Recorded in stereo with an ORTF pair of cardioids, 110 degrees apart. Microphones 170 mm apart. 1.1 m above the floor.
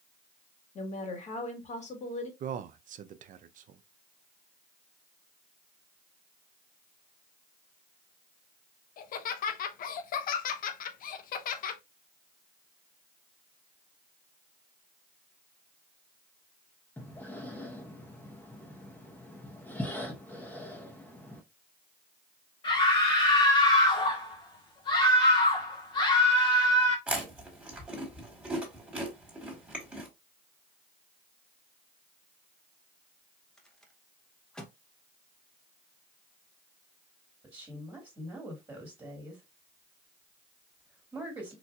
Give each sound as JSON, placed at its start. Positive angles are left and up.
{"t": 0.8, "sound": "a woman speaking", "azimuth_deg": 45, "distance_m": 1.4}
{"t": 2.4, "sound": "a man speaking", "azimuth_deg": -50, "distance_m": 0.5}
{"t": 9.0, "sound": "laughter", "azimuth_deg": 55, "distance_m": 0.7}
{"t": 17.0, "sound": "breathing", "azimuth_deg": 10, "distance_m": 0.9}
{"t": 22.6, "sound": "a scream", "azimuth_deg": 35, "distance_m": 1.1}
{"t": 27.1, "sound": "chewing", "azimuth_deg": -5, "distance_m": 1.7}
{"t": 33.6, "sound": "a rattle", "azimuth_deg": 5, "distance_m": 0.8}
{"t": 37.4, "sound": "a woman speaking", "azimuth_deg": -20, "distance_m": 1.8}